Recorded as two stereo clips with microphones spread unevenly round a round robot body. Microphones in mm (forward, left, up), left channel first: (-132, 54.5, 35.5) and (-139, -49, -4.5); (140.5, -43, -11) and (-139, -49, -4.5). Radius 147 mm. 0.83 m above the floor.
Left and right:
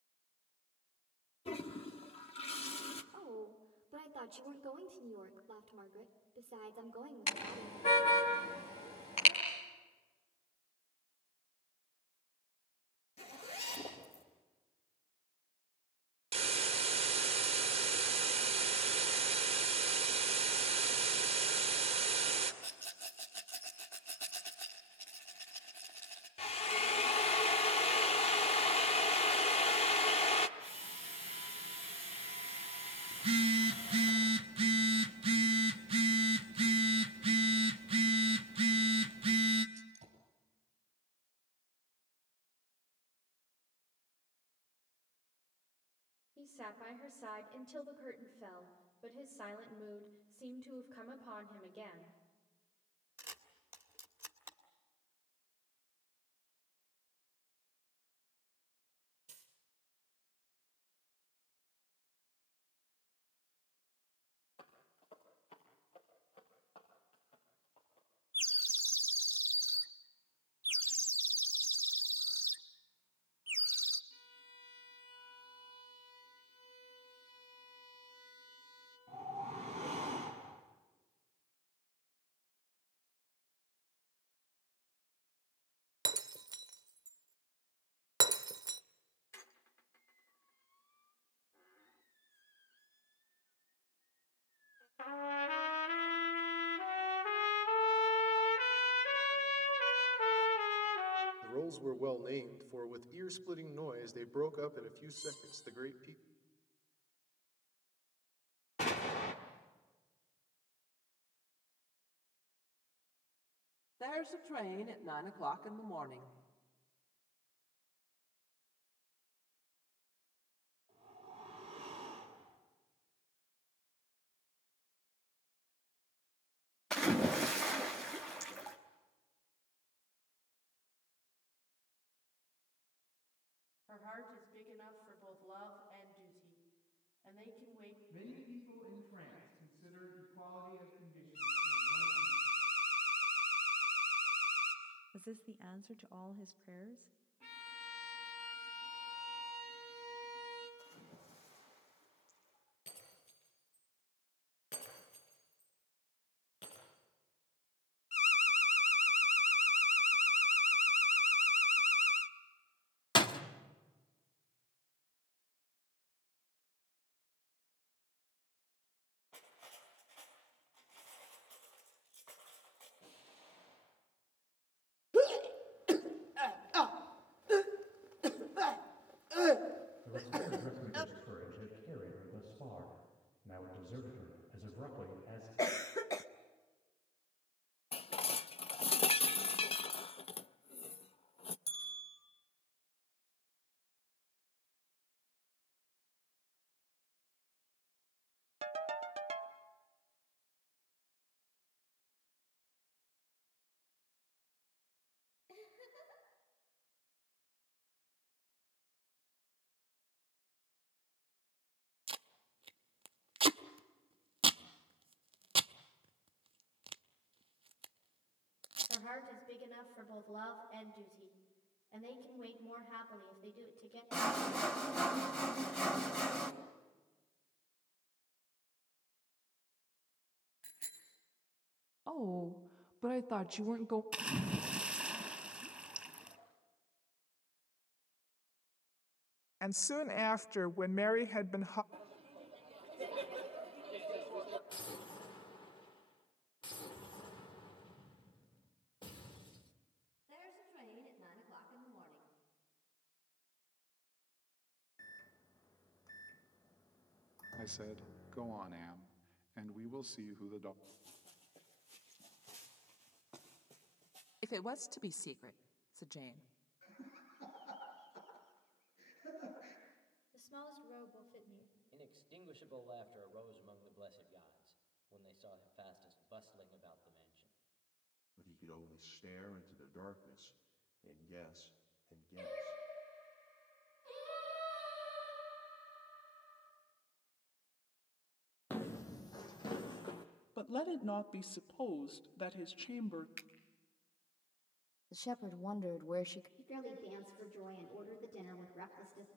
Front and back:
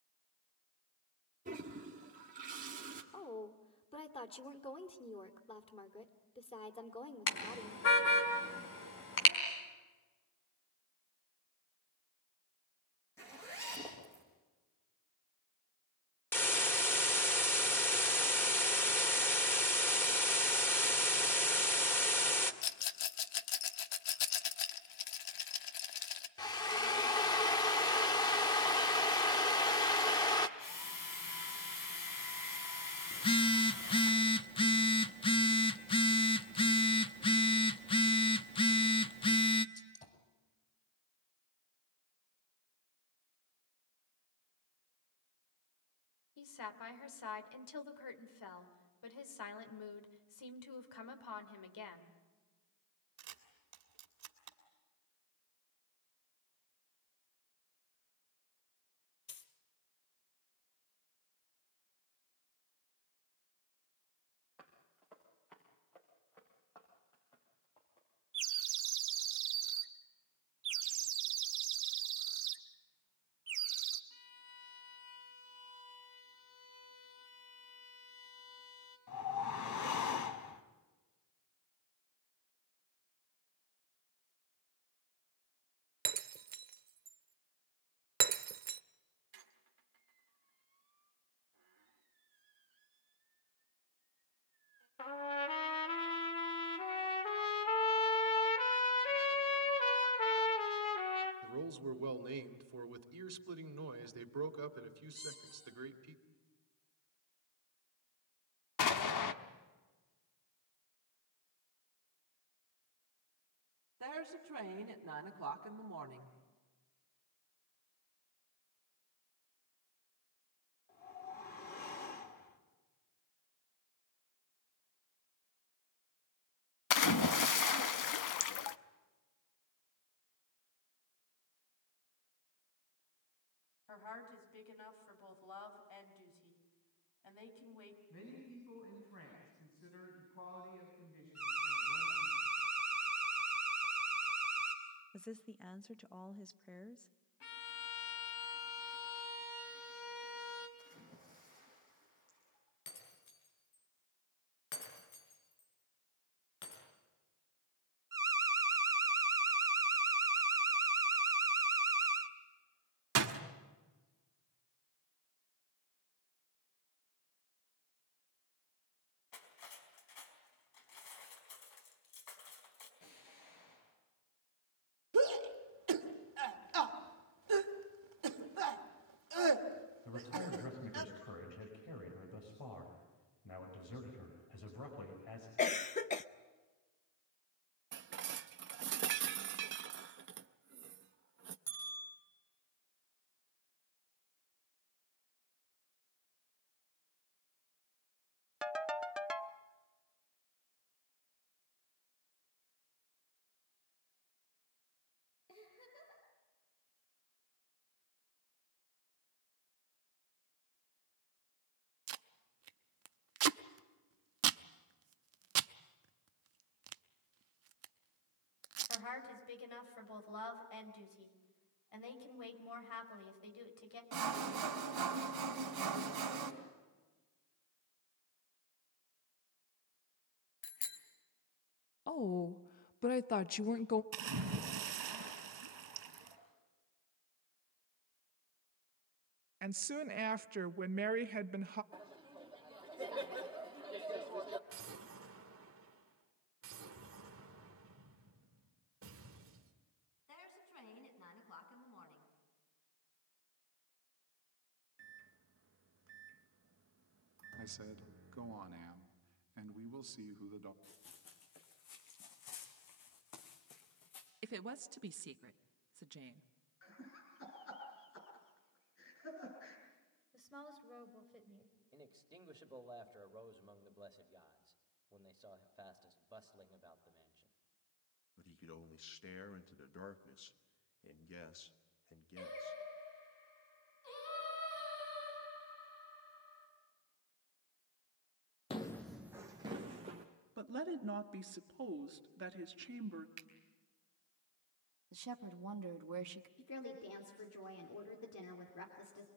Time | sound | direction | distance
1.4 | a toilet flushing | 115° left | 2 m
3.1 | a woman speaking | 70° right | 2.5 m
7.3 | a car horn | 55° left | 3.5 m
13.2 | a zipper | 85° left | 7 m
16.3 | a hiss | 80° right | 2 m
22.6 | a rattle | straight ahead | 1.3 m
26.4 | a drill | 80° left | 0.8 m
30.6 | a drill | 35° left | 6.5 m
33.1 | a phone buzzing | 70° right | 0.8 m
39.8 | a gunshot | 65° right | 3 m
46.4 | a woman speaking | 5° right | 2.5 m
53.2 | a camera shutter | 155° right | 2.5 m
59.3 | a dropped coin | 45° right | 1.6 m
64.6 | footsteps | 95° left | 5.5 m
68.3 | a bird | 170° right | 1.5 m
74.1 | a violin | 45° left | 4 m
79.1 | a whoosh | 20° right | 1.8 m
86.0 | breaking glass | 155° right | 0.6 m
89.3 | a squeak | 155° left | 1.8 m
95.0 | a trumpet | 75° left | 1.5 m
101.4 | a man speaking | 150° right | 2 m
105.2 | a squeak | 60° left | 8 m
108.8 | an explosion | 35° left | 1.1 m
114.0 | a woman speaking | 140° left | 2.5 m
120.9 | a whoosh | 55° right | 2.5 m
126.9 | a splash | 10° right | 0.8 m
133.9 | a woman speaking | straight ahead | 5 m
138.1 | a man speaking | 50° left | 7 m
141.3 | an alarm | 95° left | 4.5 m
145.1 | a woman speaking | 80° right | 0.8 m
147.4 | a violin | straight ahead | 4.5 m
150.8 | a splash | 65° left | 9.5 m
152.9 | breaking glass | 35° left | 6 m
158.1 | an alarm | 100° left | 0.6 m
163.2 | a door slam | 135° left | 1.5 m
169.3 | cutlery clinking | straight ahead | 5 m
173.0 | an explosion | 30° left | 6.5 m
175.1 | a shout | 170° right | 2 m
180.1 | a man speaking | 10° left | 5 m
185.6 | a cough | 10° left | 0.8 m
187.9 | dishes clattering | 130° left | 0.5 m
191.7 | a bell | 85° left | 8.5 m
198.6 | a ringtone | 90° right | 1.0 m
205.5 | a giggle | 75° left | 7 m
212.1 | tape being pulled | 140° right | 0.6 m
218.9 | a woman speaking | 20° left | 5 m
224.1 | sawing | 170° left | 3 m
230.6 | a bicycle bell | 5° right | 3.5 m
232.1 | a woman speaking | 40° right | 0.6 m
234.1 | a splash | straight behind | 4 m
239.6 | a woman speaking | 165° left | 0.6 m
241.9 | laughter | 100° right | 1.6 m
244.7 | an explosion | 130° left | 2 m
250.3 | a woman speaking | 20° right | 6.5 m
255.0 | a microwave | 160° left | 0.7 m
257.6 | a man speaking | 160° right | 1.7 m
260.8 | running footsteps | 55° left | 3 m
264.4 | a woman speaking | 160° left | 0.8 m
266.8 | laughter | 55° left | 8.5 m
270.3 | a woman speaking | 95° left | 3.5 m
271.9 | a man speaking | 100° right | 2 m
278.4 | a man speaking | 10° left | 1.3 m
282.4 | singing | 5° left | 9.5 m
288.7 | footsteps | 60° left | 1.0 m
290.6 | a woman speaking | 130° left | 1.5 m
293.4 | a finger snap | 165° right | 2.5 m
295.1 | a woman speaking | 150° left | 1.1 m
296.6 | a woman speaking | 40° left | 3 m